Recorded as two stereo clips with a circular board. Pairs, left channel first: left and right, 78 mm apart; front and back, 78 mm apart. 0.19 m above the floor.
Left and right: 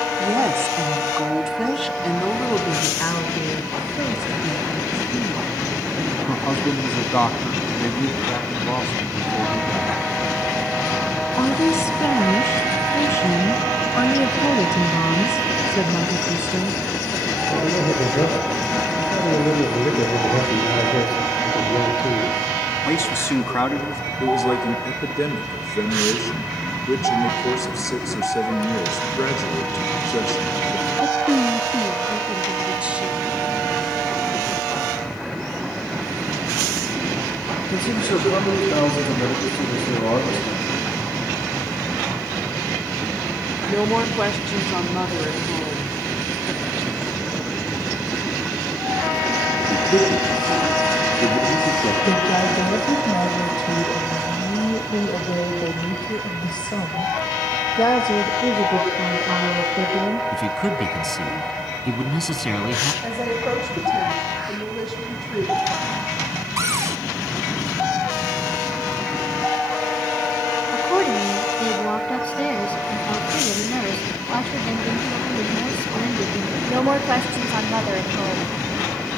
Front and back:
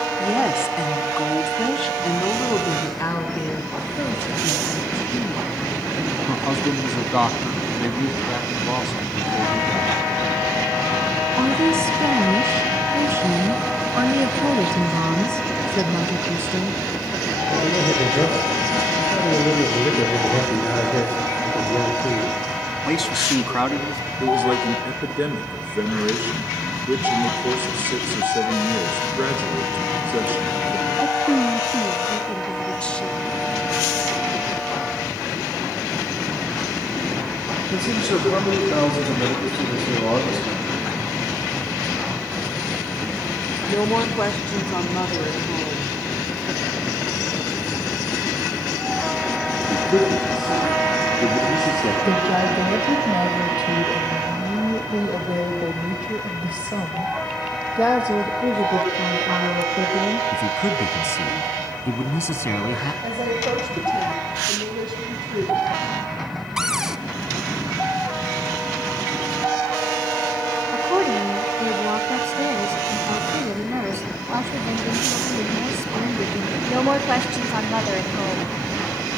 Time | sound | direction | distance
0.2 | a woman speaking | 110° right | 2 m
6.3 | a man speaking | 95° left | 1.3 m
11.4 | a woman speaking | 135° left | 1.7 m
17.5 | a man speaking | 65° left | 7.5 m
22.9 | a man speaking | 95° left | 1.8 m
24.2 | a man speaking | 120° left | 3 m
31.0 | a woman speaking | 50° right | 1.1 m
37.7 | a man speaking | 100° left | 8.5 m
43.6 | a woman speaking | 20° left | 1.2 m
49.6 | a man speaking | 95° left | 5 m
52.0 | a woman speaking | 110° left | 6 m
58.4 | a woman speaking | 160° right | 6.5 m
60.3 | a man speaking | 5° left | 1.6 m
63.0 | a woman speaking | straight behind | 9 m
66.6 | a cupboard door | 100° right | 0.6 m
70.7 | a woman speaking | 155° left | 1.9 m
76.7 | a woman speaking | 115° right | 1.3 m